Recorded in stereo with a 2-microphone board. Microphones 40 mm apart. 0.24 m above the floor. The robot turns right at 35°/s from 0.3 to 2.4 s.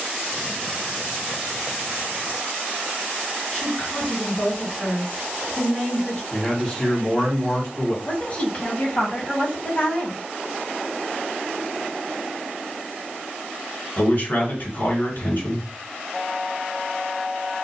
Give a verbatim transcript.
She confident in both of her. The names that she began to steer more and more to the west. Wasn't he killed your father, or was it the valet? I wish rather to call your attention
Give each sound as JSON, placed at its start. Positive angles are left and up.
{"t": 3.5, "sound": "a woman speaking", "side_deg": 35, "distance_m": 3.0}
{"t": 6.3, "sound": "a man speaking", "side_deg": 20, "distance_m": 1.7}
{"t": 8.1, "sound": "a woman speaking", "side_deg": 35, "distance_m": 1.6}
{"t": 14.0, "sound": "a man speaking", "side_deg": 50, "distance_m": 2.5}